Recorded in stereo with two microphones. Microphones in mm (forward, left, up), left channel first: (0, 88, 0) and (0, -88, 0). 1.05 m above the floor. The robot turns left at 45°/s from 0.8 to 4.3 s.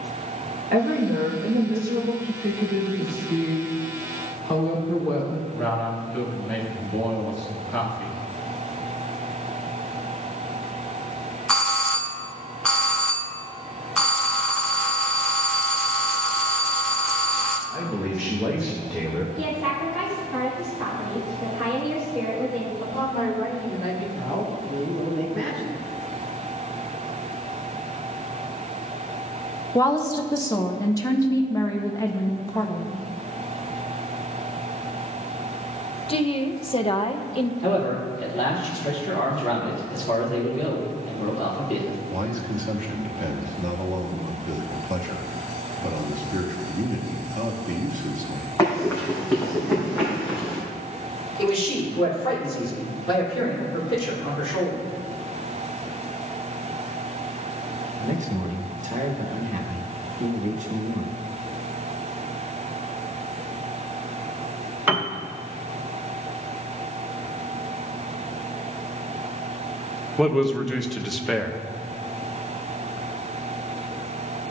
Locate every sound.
0.7 s a woman speaking: 65° right, 1.3 m; by 2.1 s 125° right, 1.3 m
2.2 s a woman speaking: 85° right, 3 m; by 5.4 s 5° left (ahead or behind), 3 m
5.5 s a man speaking: 5° left (ahead or behind), 2 m
11.5 s a doorbell: 5° left (ahead or behind), 0.8 m
17.7 s a man speaking: 5° right (ahead or behind), 1.2 m
19.4 s a woman speaking: 10° right (ahead or behind), 3 m
22.8 s a woman speaking: 40° left (ahead or behind), 3.5 m
24.1 s a man speaking: centre (ahead or behind), 2.5 m
29.8 s a woman speaking: 20° left (ahead or behind), 0.7 m
36.1 s a woman speaking: 30° left (ahead or behind), 0.6 m
37.6 s a man speaking: 45° left (ahead or behind), 3 m
42.1 s a man speaking: 45° right (ahead or behind), 1.0 m
48.6 s running footsteps: 20° left (ahead or behind), 2.5 m; by 50.6 s 15° right (ahead or behind), 3.5 m
51.4 s a man speaking: 30° left (ahead or behind), 3 m
58.0 s a man speaking: 45° right (ahead or behind), 1.0 m
64.9 s a piano: 10° right (ahead or behind), 0.8 m
70.2 s a man speaking: centre (ahead or behind), 0.7 m